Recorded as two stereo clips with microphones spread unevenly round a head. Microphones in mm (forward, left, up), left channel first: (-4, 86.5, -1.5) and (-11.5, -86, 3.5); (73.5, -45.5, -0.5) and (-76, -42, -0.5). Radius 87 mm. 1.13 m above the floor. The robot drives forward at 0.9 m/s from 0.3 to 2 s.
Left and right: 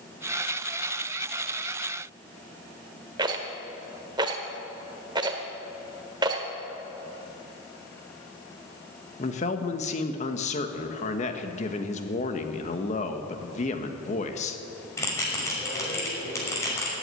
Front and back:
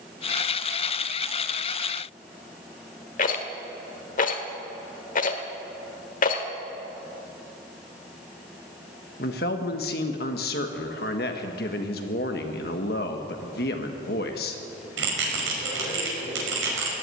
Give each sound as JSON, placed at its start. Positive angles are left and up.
{"t": 3.2, "sound": "a rattle", "azimuth_deg": -30, "distance_m": 1.4}
{"t": 9.2, "sound": "a man speaking", "azimuth_deg": 35, "distance_m": 1.3}
{"t": 15.0, "sound": "a bell", "azimuth_deg": 165, "distance_m": 6.0}